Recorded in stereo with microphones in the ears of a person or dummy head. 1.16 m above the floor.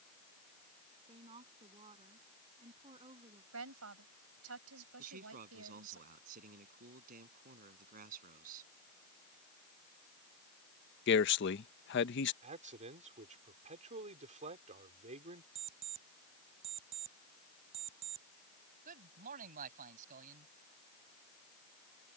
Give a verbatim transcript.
Drain off the water and pour over the... Grandfather tucked his bushy white beard. The tree frog was also out, sitting in a cool, damp corner of the grass rows. Scarcely had he... Accidents which perpetually deflect our vagrant... Good morning, my fine scullion.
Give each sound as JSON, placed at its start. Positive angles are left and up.
{"t": 1.1, "sound": "a woman speaking", "side_deg": -30}
{"t": 3.5, "sound": "a woman speaking", "side_deg": -85}
{"t": 5.0, "sound": "a man speaking", "side_deg": -50}
{"t": 11.1, "sound": "a man speaking", "side_deg": 55}
{"t": 12.4, "sound": "a man speaking", "side_deg": -35}
{"t": 15.6, "sound": "an alarm clock", "side_deg": -25}
{"t": 18.9, "sound": "a man speaking", "side_deg": -45}